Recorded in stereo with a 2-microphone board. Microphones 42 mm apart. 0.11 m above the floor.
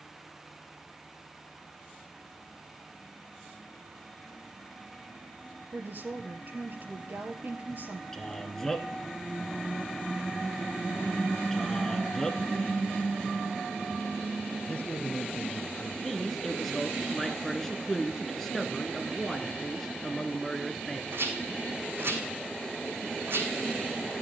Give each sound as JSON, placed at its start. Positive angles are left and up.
{"t": 5.7, "sound": "a woman speaking", "side_deg": -50, "distance_m": 2.5}
{"t": 8.1, "sound": "a man speaking", "side_deg": 15, "distance_m": 1.7}
{"t": 14.7, "sound": "a man speaking", "side_deg": 40, "distance_m": 1.3}
{"t": 16.0, "sound": "a man speaking", "side_deg": 5, "distance_m": 1.5}
{"t": 21.1, "sound": "a rattle", "side_deg": -65, "distance_m": 3.5}